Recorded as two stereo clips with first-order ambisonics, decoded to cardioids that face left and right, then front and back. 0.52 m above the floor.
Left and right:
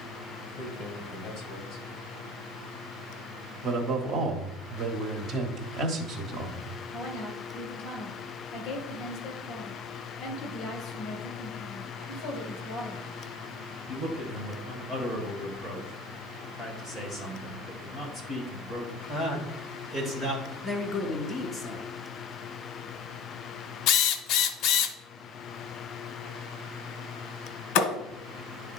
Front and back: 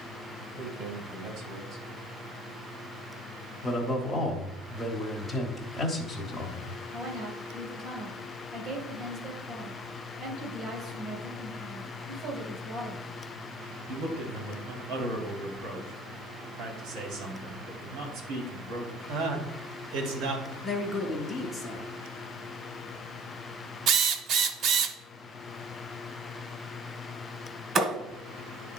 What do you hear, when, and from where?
0.4 s a man speaking: 140° left, 3.5 m
3.6 s a man speaking: 90° right, 1.3 m
6.9 s a woman speaking: 125° left, 3 m
13.9 s a man speaking: 165° left, 2.5 m
19.1 s a man speaking: 175° right, 2.0 m
20.6 s a man speaking: 75° left, 1.4 m
23.9 s a drill: 130° left, 0.6 m
27.8 s a thud: 115° left, 1.2 m